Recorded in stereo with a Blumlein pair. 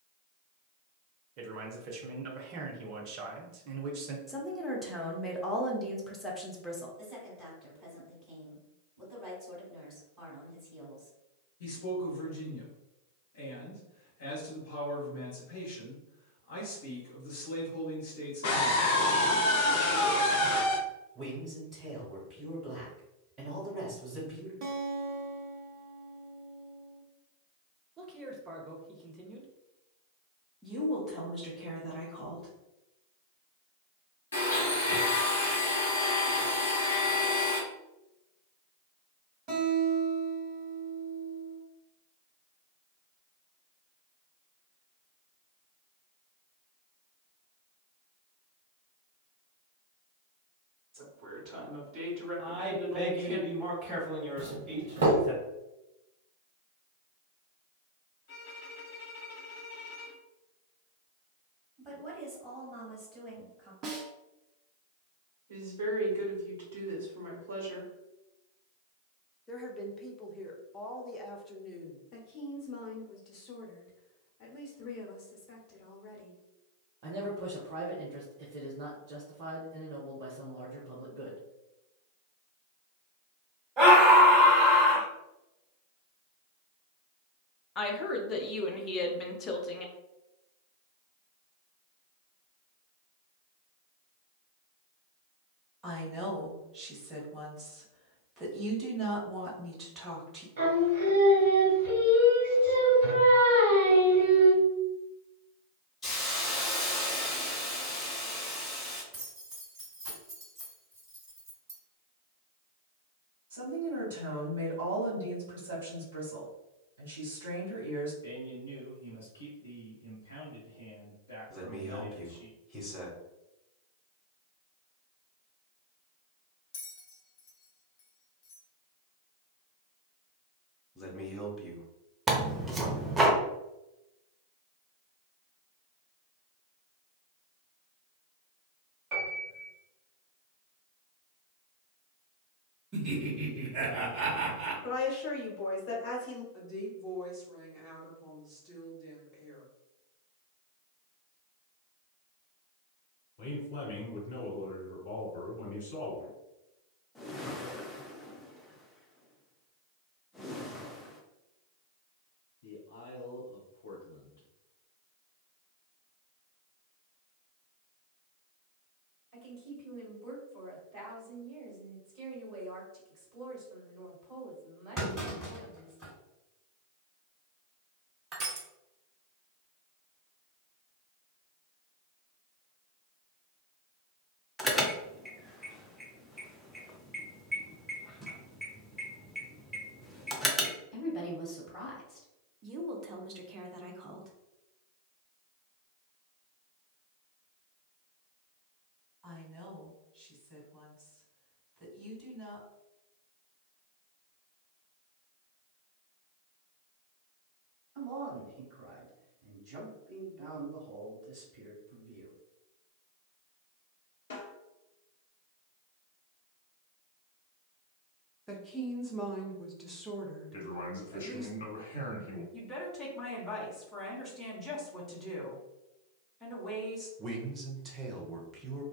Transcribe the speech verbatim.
It reminds the fisherman of a heron he once shot, in which sen- Something in her tone made all Undine's perceptions bristle. The second doctor presently came, with the right sort of nurse hard on his heels. He spoke of Virginia. And, as to the power of emancipation, I speak of the slaveholding states. Wings and tail were pure black, and all the rest was a beautiful. Look here, Spargo, he continued. You will tell Mister Kerr that I called. It's a queer time of day to recommend. I beg you to be more careful in your speech. But what is all Mama's doing, Papa? It is very good of you to do this for my pleasure. There have been people here all the afternoon. That Keen's mind was disordered. At least three of us suspect it already. I never push a private interest if it is not justified and ennobled by some larger public good. Ah! I heard that you and he had been tilting. I know, she said once, that you do not want me to talk to you. I'm gonna be surprised. Something in her tone made all Undine's perceptions bristle, and she strained her ears. Damien knew he must keep the impounded hand back. Let me help you, she... he said. Let me help you. But I assure you, boys, that as he... A deep voice rang out upon the still, dim air. Lane Fleming would know a loaded revolver when he saw one. The Isle of Portland. I can keep you in work for a thousand years, and scaring away Arctic explorers from the North Pole is much more important. Everybody was surprised. You will tell Mister Kerr that I called. I know, she said once, that you do not... Come on, he cried, and jumping down the hall disappeared from view. That Keen's mind was disordered. It reminds the fisherman of a heron he... You'd better take my advice, for I understand just what to do. And a ways... Wings and tail were pure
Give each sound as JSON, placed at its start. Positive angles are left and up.
{"t": 1.4, "sound": "a man speaking", "azimuth_deg": -40, "distance_m": 0.7}
{"t": 4.3, "sound": "a woman speaking", "azimuth_deg": 5, "distance_m": 0.8}
{"t": 7.0, "sound": "a woman speaking", "azimuth_deg": -30, "distance_m": 1.7}
{"t": 11.6, "sound": "a man speaking", "azimuth_deg": 55, "distance_m": 0.9}
{"t": 18.4, "sound": "a scream", "azimuth_deg": 55, "distance_m": 0.7}
{"t": 21.1, "sound": "a man speaking", "azimuth_deg": -20, "distance_m": 1.7}
{"t": 24.6, "sound": "a guitar", "azimuth_deg": -40, "distance_m": 0.7}
{"t": 28.0, "sound": "a man speaking", "azimuth_deg": -15, "distance_m": 0.8}
{"t": 30.6, "sound": "a woman speaking", "azimuth_deg": 0, "distance_m": 0.9}
{"t": 34.3, "sound": "a blender", "azimuth_deg": 70, "distance_m": 0.9}
{"t": 39.5, "sound": "a guitar", "azimuth_deg": -40, "distance_m": 1.7}
{"t": 50.9, "sound": "a woman speaking", "azimuth_deg": -25, "distance_m": 1.6}
{"t": 52.4, "sound": "a man speaking", "azimuth_deg": -20, "distance_m": 1.8}
{"t": 54.4, "sound": "a doorbell", "azimuth_deg": -55, "distance_m": 0.9}
{"t": 58.3, "sound": "a violin", "azimuth_deg": 45, "distance_m": 1.3}
{"t": 61.8, "sound": "a woman speaking", "azimuth_deg": -20, "distance_m": 1.8}
{"t": 63.8, "sound": "a snare drum", "azimuth_deg": -30, "distance_m": 0.5}
{"t": 65.5, "sound": "a woman speaking", "azimuth_deg": -60, "distance_m": 1.4}
{"t": 69.5, "sound": "a woman speaking", "azimuth_deg": 15, "distance_m": 0.6}
{"t": 72.1, "sound": "a woman speaking", "azimuth_deg": 35, "distance_m": 1.1}
{"t": 77.0, "sound": "a man speaking", "azimuth_deg": -45, "distance_m": 0.8}
{"t": 83.8, "sound": "a scream", "azimuth_deg": -30, "distance_m": 1.7}
{"t": 87.8, "sound": "a woman speaking", "azimuth_deg": 30, "distance_m": 0.6}
{"t": 95.8, "sound": "a woman speaking", "azimuth_deg": -20, "distance_m": 1.2}
{"t": 100.6, "sound": "singing", "azimuth_deg": -60, "distance_m": 1.5}
{"t": 106.0, "sound": "a hiss", "azimuth_deg": 10, "distance_m": 1.1}
{"t": 109.1, "sound": "keys jangling", "azimuth_deg": -20, "distance_m": 2.0}
{"t": 113.5, "sound": "a woman speaking", "azimuth_deg": -60, "distance_m": 1.6}
{"t": 118.2, "sound": "a man speaking", "azimuth_deg": 65, "distance_m": 0.9}
{"t": 121.5, "sound": "a man speaking", "azimuth_deg": 10, "distance_m": 1.1}
{"t": 126.7, "sound": "a bell", "azimuth_deg": 45, "distance_m": 0.5}
{"t": 130.9, "sound": "a man speaking", "azimuth_deg": 15, "distance_m": 0.8}
{"t": 132.3, "sound": "tearing paper", "azimuth_deg": -15, "distance_m": 0.7}
{"t": 139.1, "sound": "a piano", "azimuth_deg": -25, "distance_m": 1.3}
{"t": 142.9, "sound": "laughter", "azimuth_deg": -25, "distance_m": 1.4}
{"t": 144.8, "sound": "a woman speaking", "azimuth_deg": 45, "distance_m": 1.1}
{"t": 146.5, "sound": "a woman speaking", "azimuth_deg": -15, "distance_m": 1.3}
{"t": 153.4, "sound": "a man speaking", "azimuth_deg": 55, "distance_m": 1.2}
{"t": 157.2, "sound": "a whoosh", "azimuth_deg": 5, "distance_m": 0.5}
{"t": 162.6, "sound": "a man speaking", "azimuth_deg": 65, "distance_m": 0.5}
{"t": 169.3, "sound": "a woman speaking", "azimuth_deg": -30, "distance_m": 1.6}
{"t": 175.0, "sound": "a clunk", "azimuth_deg": -15, "distance_m": 1.9}
{"t": 178.3, "sound": "crushing", "azimuth_deg": -30, "distance_m": 0.7}
{"t": 184.6, "sound": "an alarm", "azimuth_deg": 0, "distance_m": 0.5}
{"t": 190.9, "sound": "a woman speaking", "azimuth_deg": 20, "distance_m": 1.3}
{"t": 192.6, "sound": "a woman speaking", "azimuth_deg": -30, "distance_m": 0.7}
{"t": 199.2, "sound": "a woman speaking", "azimuth_deg": -15, "distance_m": 1.7}
{"t": 207.9, "sound": "a man speaking", "azimuth_deg": -30, "distance_m": 1.7}
{"t": 214.3, "sound": "a snare drum", "azimuth_deg": 60, "distance_m": 1.1}
{"t": 218.5, "sound": "a woman speaking", "azimuth_deg": -5, "distance_m": 0.8}
{"t": 220.5, "sound": "a man speaking", "azimuth_deg": 65, "distance_m": 1.0}
{"t": 222.5, "sound": "a woman speaking", "azimuth_deg": 5, "distance_m": 1.0}
{"t": 227.2, "sound": "a man speaking", "azimuth_deg": -20, "distance_m": 0.7}